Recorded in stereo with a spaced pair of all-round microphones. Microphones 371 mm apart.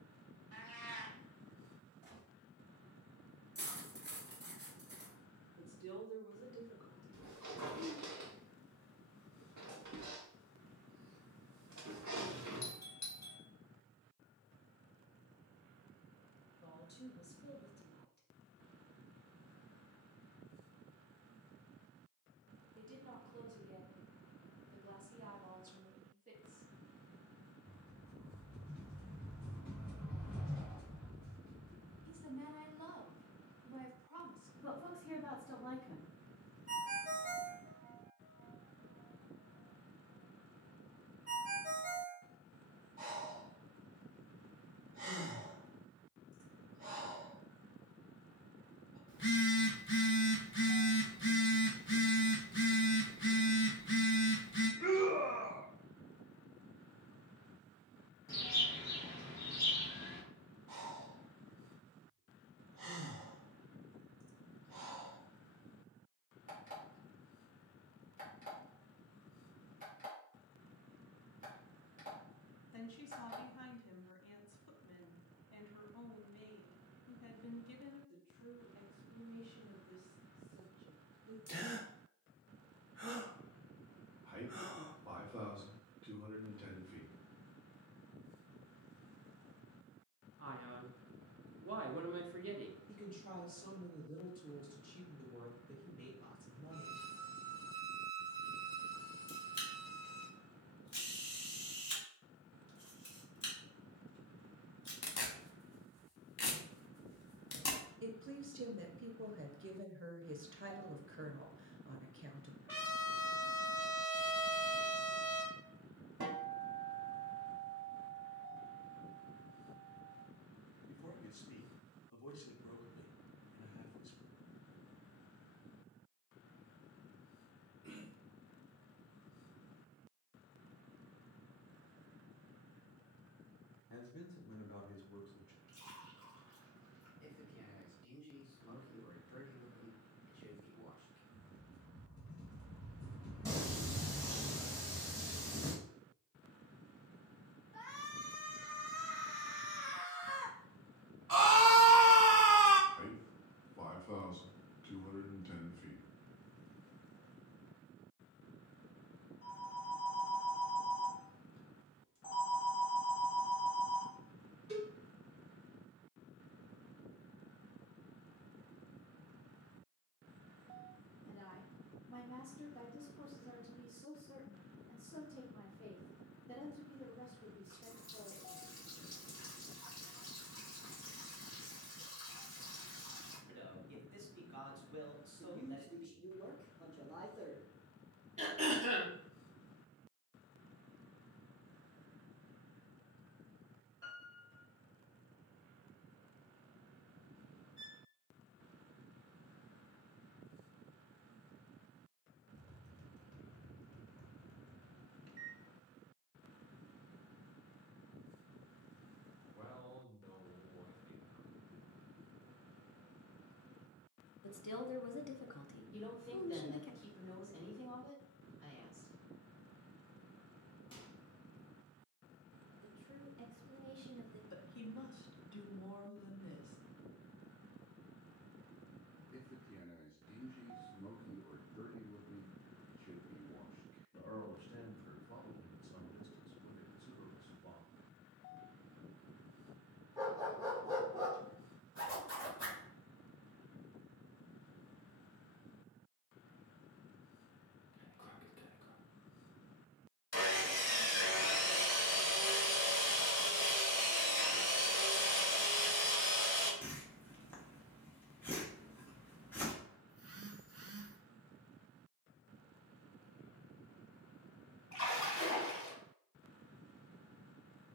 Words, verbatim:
But still, there was a difficulty. Ball two was filled with delight. They did not close again. The glassy eyeballs were making fits. He's the man I love, who I have promised. But folks hereabouts don't like him. Then she saw behind him her aunt's footman and her own maid, who had been given the true explanation of this subject. Height, five thousand two hundred ten feet. Ion, why? What am I forgetting? He can try so many little tools to cheapen the work that he made lots of money. It pleased him that people had given her his title of colonel on account of Before I could speak, a voice had broken me in a half whisper. As Vincent went about his works of church, if the piano is dingy, smoky, or dirty looking, it should be washed. Height, five thousand two hundred ten feet. My master, thy discourses are to be so certain, and so take my faith, that unto me the rest would be straightforward. No, if this be God's will, so let it be. New York on July third. But still, there was a difficulty. You don't think then that the keeper knows anything of it? I asked. The true explanation of the... But he must do more than this. If the piano is dingy, smoky, or dirty looking, it should be washed. The Earl of Stanford followed him at some distance with a considerable spot.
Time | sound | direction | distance
0.5 | a cat meowing | 40° right (ahead or behind) | 0.9 m
2.0 | a gunshot | 30° left (ahead or behind) | 1.8 m
3.5 | cutlery clinking | 30° right (ahead or behind) | 0.8 m
5.6 | a woman speaking | 55° right (ahead or behind) | 0.8 m
7.1 | a squeak | 50° right (ahead or behind) | 0.7 m
12.6 | a doorbell | 45° left (ahead or behind) | 0.6 m
16.6 | a woman speaking | 25° left (ahead or behind) | 1.0 m
22.8 | a woman speaking | 20° right (ahead or behind) | 1.6 m
27.6 | a rattle | 15° left (ahead or behind) | 1.9 m
32.0 | a woman speaking | 65° right (ahead or behind) | 0.8 m
34.6 | a woman speaking | 10° left (ahead or behind) | 1.8 m
36.7 | a ringtone | 20° right (ahead or behind) | 0.5 m
43.0 | breathing | 20° right (ahead or behind) | 1.4 m
49.1 | a phone buzzing | 30° left (ahead or behind) | 0.9 m
54.8 | a scream | 45° left (ahead or behind) | 0.9 m
58.3 | a bird | 10° left (ahead or behind) | 1.7 m
60.7 | breathing | 65° right (ahead or behind) | 0.6 m
66.5 | an alarm clock | 20° right (ahead or behind) | 1.8 m
72.7 | a woman speaking | 75° left (ahead or behind) | 0.8 m
78.1 | a woman speaking | 55° right (ahead or behind) | 0.8 m
81.5 | a gasp | 40° left (ahead or behind) | 1.5 m
84.2 | a man speaking | 15° right (ahead or behind) | 1.0 m
90.4 | a man speaking | 40° right (ahead or behind) | 0.6 m
92.9 | a woman speaking | 20° left (ahead or behind) | 1.8 m
96.7 | a violin | 65° right (ahead or behind) | 0.7 m
99.3 | a camera shutter | 45° left (ahead or behind) | 1.4 m
105.0 | tearing paper | 80° left | 0.7 m
108.0 | a woman speaking | 35° right (ahead or behind) | 0.6 m
112.7 | a trumpet | 5° right (ahead or behind) | 1.8 m
116.2 | a guitar | 80° right | 0.8 m
120.9 | a man speaking | 70° left (ahead or behind) | 0.9 m
127.8 | throat clearing | 30° right (ahead or behind) | 1.5 m
133.9 | a man speaking | 70° left (ahead or behind) | 1.0 m
135.7 | a splash | 35° left (ahead or behind) | 2 m
137.2 | a man speaking | 65° left (ahead or behind) | 1.2 m
141.3 | a rattle | 40° left (ahead or behind) | 1.8 m
143.4 | singing | 10° left (ahead or behind) | 1.5 m
147.7 | a shout | 20° left (ahead or behind) | 1.3 m
151.3 | a scream | 55° right (ahead or behind) | 0.9 m
152.9 | a man speaking | 10° left (ahead or behind) | 1.5 m
159.4 | a phone ringing | 15° right (ahead or behind) | 1.6 m
164.7 | a cowbell | 15° right (ahead or behind) | 2 m
171.2 | a woman speaking | 5° left (ahead or behind) | 1.9 m
177.6 | a running tap | 35° left (ahead or behind) | 2 m
183.5 | a man speaking | 55° right (ahead or behind) | 1.0 m
185.4 | a man speaking | 10° right (ahead or behind) | 1.8 m
188.4 | throat clearing | 20° right (ahead or behind) | 1.2 m
194.0 | a piano | 10° left (ahead or behind) | 1.6 m
197.8 | a violin | 30° left (ahead or behind) | 1.8 m
202.6 | tapping | 20° left (ahead or behind) | 1.0 m
205.3 | a microwave | 45° right (ahead or behind) | 0.5 m
209.5 | a man speaking | 10° right (ahead or behind) | 1.6 m
214.4 | a woman speaking | 55° left (ahead or behind) | 0.5 m
215.9 | a woman speaking | 10° left (ahead or behind) | 2 m
220.9 | a microwave | 15° left (ahead or behind) | 1.1 m
222.8 | a woman speaking | 55° right (ahead or behind) | 0.7 m
224.5 | a woman speaking | 50° left (ahead or behind) | 0.8 m
229.3 | a man speaking | 35° left (ahead or behind) | 2 m
234.1 | a man speaking | 25° left (ahead or behind) | 1.1 m
240.2 | a dog barking | 10° right (ahead or behind) | 1.2 m
241.9 | a zipper | 30° left (ahead or behind) | 2.5 m
247.9 | whispering | 30° left (ahead or behind) | 2.5 m
250.3 | sawing | 45° left (ahead or behind) | 0.9 m
256.8 | a whoosh | 5° left (ahead or behind) | 0.9 m
260.1 | a phone buzzing | 40° right (ahead or behind) | 0.5 m
264.9 | a splash | 45° left (ahead or behind) | 1.2 m